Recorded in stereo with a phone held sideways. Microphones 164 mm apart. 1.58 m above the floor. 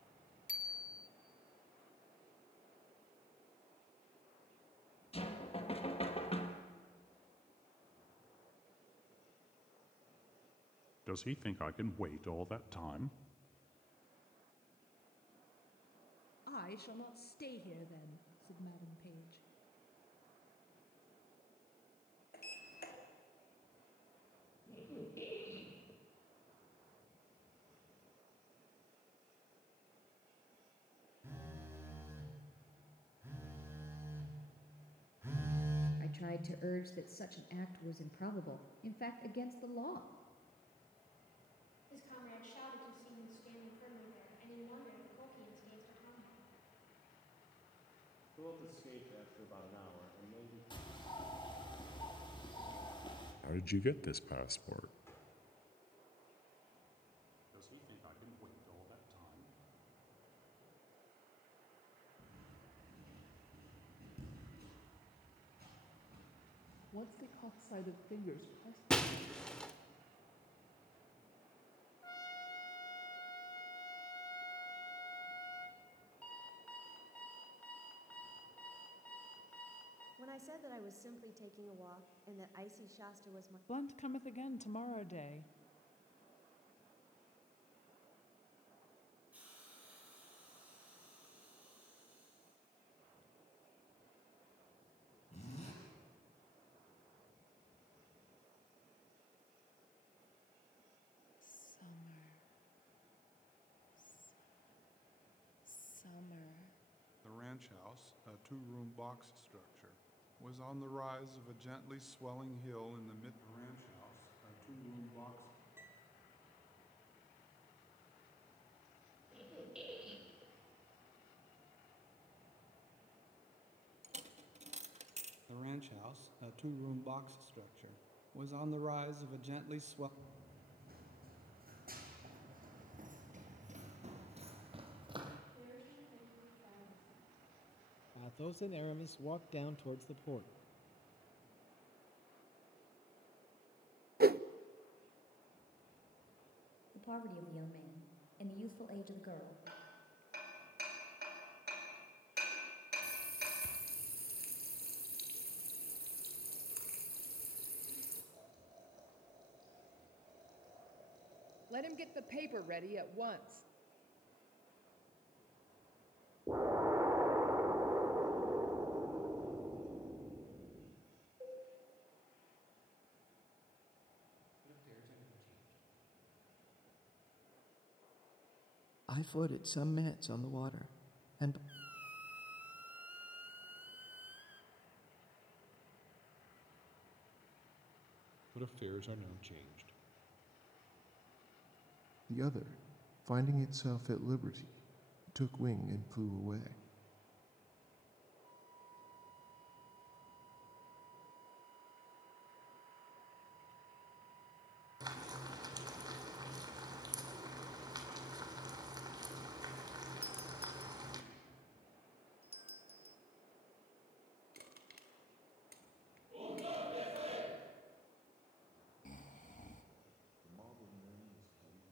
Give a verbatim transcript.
Does he think I can wait all that time? I shall not stay here then, said Madame Page. I tried to urge that such an act was improbable, in fact against the law. His comrade shouted to see him standing firmly there, and he wondered if Colchians gazed upon him. Philip escaped after about an hour, and maybe... How did you get this passport? Does he think I can wait all that time? Once they caught sight of fingers pressed. When I said that I was simply taking a walk, and that icy Shasta was my... Blunt cometh again tomorrow day. Summer. Summer. The ranch house, a two-room box structure, was on the rise of a gently swelling hill in the mid ranch house, a two-room box. The ranch house, a two-room box structure, was on the rise of a gently swell. Athos and Aramis walked down towards the port. The poverty of the young man, and the youthful age of the girl. Let him get the paper ready at once. I floated some minutes on the water, and but affairs are now changed. The other, finding itself at liberty, took wing and flew away.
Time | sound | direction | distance
0.5 | a bicycle bell | 55° left (ahead or behind) | 2.5 m
5.1 | knocking | 35° left (ahead or behind) | 1.7 m
11.1 | a man speaking | 5° left (ahead or behind) | 0.5 m
16.5 | a woman speaking | 70° left (ahead or behind) | 1.0 m
22.3 | a sliding door | 70° left (ahead or behind) | 3 m
24.7 | a squeak | 15° left (ahead or behind) | 3 m
31.2 | a phone buzzing | 15° right (ahead or behind) | 3 m
36.0 | a woman speaking | 65° left (ahead or behind) | 1.2 m
41.9 | a woman speaking | 50° left (ahead or behind) | 8.5 m
48.4 | a man speaking | 15° left (ahead or behind) | 3 m
50.7 | a bird | 30° left (ahead or behind) | 3.5 m
53.4 | a man speaking | 70° left (ahead or behind) | 0.6 m
55.1 | a gunshot | 15° left (ahead or behind) | 3 m
57.5 | a man speaking | 25° right (ahead or behind) | 3 m
62.2 | writing | 70° right (ahead or behind) | 9.5 m
66.9 | a woman speaking | 55° left (ahead or behind) | 1.2 m
68.9 | breaking glass | 5° left (ahead or behind) | 1.8 m
72.0 | a trumpet | 20° left (ahead or behind) | 1.9 m
76.2 | an alarm clock | 10° left (ahead or behind) | 4 m
80.2 | a woman speaking | 20° right (ahead or behind) | 1.8 m
83.7 | a woman speaking | 45° left (ahead or behind) | 0.8 m
89.3 | a hiss | 10° right (ahead or behind) | 9.5 m
95.3 | a zipper | 40° left (ahead or behind) | 9 m
101.4 | whispering | 55° left (ahead or behind) | 0.7 m
107.2 | a man speaking | centre (ahead or behind) | 1.1 m
113.4 | a man speaking | 15° left (ahead or behind) | 5 m
115.8 | a piano | 15° right (ahead or behind) | 2 m
119.3 | a squeak | 5° right (ahead or behind) | 4.5 m
124.0 | a dropped coin | 40° right (ahead or behind) | 1.2 m
125.5 | a man speaking | 40° right (ahead or behind) | 1.0 m
130.2 | running footsteps | 65° right (ahead or behind) | 4 m
135.5 | a woman speaking | 30° right (ahead or behind) | 9 m
138.2 | a man speaking | 40° left (ahead or behind) | 0.6 m
144.2 | a whoosh | 65° right (ahead or behind) | 0.6 m
146.9 | a woman speaking | 55° left (ahead or behind) | 2.5 m
149.7 | hammering | 70° right (ahead or behind) | 5 m
153.0 | a running tap | 65° right (ahead or behind) | 2.5 m
158.3 | boiling | 25° right (ahead or behind) | 6 m
161.7 | a woman speaking | 60° right (ahead or behind) | 0.9 m
166.5 | an explosion | 15° right (ahead or behind) | 1.6 m
171.4 | a cowbell | 25° right (ahead or behind) | 9 m
174.6 | a man speaking | 65° right (ahead or behind) | 3.5 m
179.1 | a man speaking | 30° left (ahead or behind) | 0.6 m
181.7 | a squeak | 10° right (ahead or behind) | 1.1 m
188.6 | a man speaking | 40° right (ahead or behind) | 0.9 m
192.3 | a man speaking | 20° right (ahead or behind) | 0.6 m
198.4 | a flute | 40° right (ahead or behind) | 8 m
205.0 | frying | 25° right (ahead or behind) | 2 m
210.2 | a doorbell | 35° right (ahead or behind) | 1.3 m
214.5 | crushing | 65° right (ahead or behind) | 2.5 m
216.3 | a shout | 40° right (ahead or behind) | 3 m
219.1 | snoring | 50° left (ahead or behind) | 1.5 m
220.4 | a man speaking | 20° right (ahead or behind) | 2 m